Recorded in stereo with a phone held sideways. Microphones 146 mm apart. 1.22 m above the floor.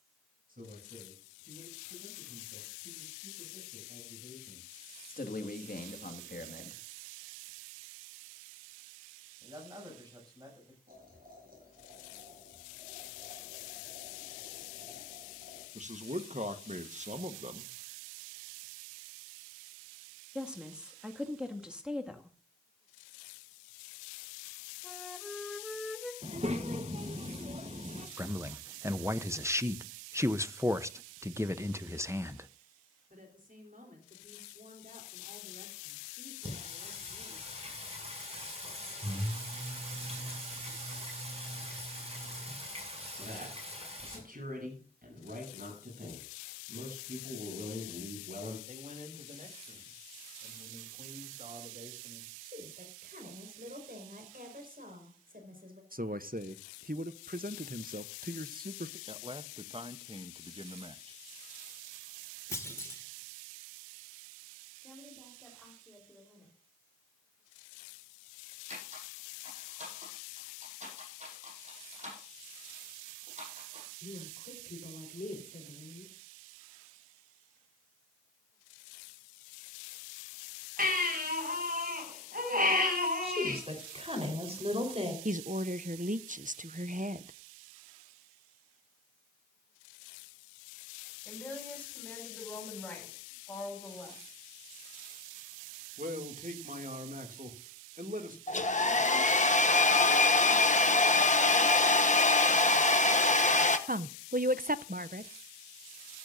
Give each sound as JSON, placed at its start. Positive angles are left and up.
{"t": 0.5, "sound": "a man speaking", "side_deg": -80, "distance_m": 8.0}
{"t": 5.1, "sound": "a man speaking", "side_deg": 80, "distance_m": 2.0}
{"t": 9.4, "sound": "a man speaking", "side_deg": -30, "distance_m": 7.0}
{"t": 10.9, "sound": "boiling", "side_deg": -80, "distance_m": 8.5}
{"t": 15.8, "sound": "a man speaking", "side_deg": -55, "distance_m": 1.2}
{"t": 20.4, "sound": "a woman speaking", "side_deg": -5, "distance_m": 2.0}
{"t": 24.8, "sound": "a flute", "side_deg": 0, "distance_m": 1.2}
{"t": 26.2, "sound": "a child speaking", "side_deg": -45, "distance_m": 1.2}
{"t": 28.2, "sound": "a man speaking", "side_deg": -20, "distance_m": 0.8}
{"t": 33.1, "sound": "a woman speaking", "side_deg": -65, "distance_m": 3.5}
{"t": 36.4, "sound": "singing", "side_deg": -45, "distance_m": 6.5}
{"t": 43.2, "sound": "a man speaking", "side_deg": -75, "distance_m": 9.0}
{"t": 48.7, "sound": "a man speaking", "side_deg": -55, "distance_m": 2.5}
{"t": 52.4, "sound": "a woman speaking", "side_deg": -80, "distance_m": 5.0}
{"t": 55.9, "sound": "a man speaking", "side_deg": -75, "distance_m": 0.8}
{"t": 59.1, "sound": "a man speaking", "side_deg": -40, "distance_m": 0.8}
{"t": 62.5, "sound": "a clunk", "side_deg": 20, "distance_m": 2.0}
{"t": 64.8, "sound": "a woman speaking", "side_deg": 0, "distance_m": 4.0}
{"t": 68.7, "sound": "typing on a keyboard", "side_deg": -55, "distance_m": 9.0}
{"t": 74.0, "sound": "a woman speaking", "side_deg": 65, "distance_m": 4.0}
{"t": 80.8, "sound": "a baby crying", "side_deg": -80, "distance_m": 6.5}
{"t": 83.2, "sound": "a woman speaking", "side_deg": -40, "distance_m": 4.0}
{"t": 85.2, "sound": "a woman speaking", "side_deg": -60, "distance_m": 0.5}
{"t": 91.2, "sound": "a woman speaking", "side_deg": 10, "distance_m": 7.0}
{"t": 96.0, "sound": "a man speaking", "side_deg": -65, "distance_m": 2.0}
{"t": 98.5, "sound": "a hair dryer", "side_deg": 55, "distance_m": 1.1}
{"t": 103.9, "sound": "a woman speaking", "side_deg": -75, "distance_m": 0.6}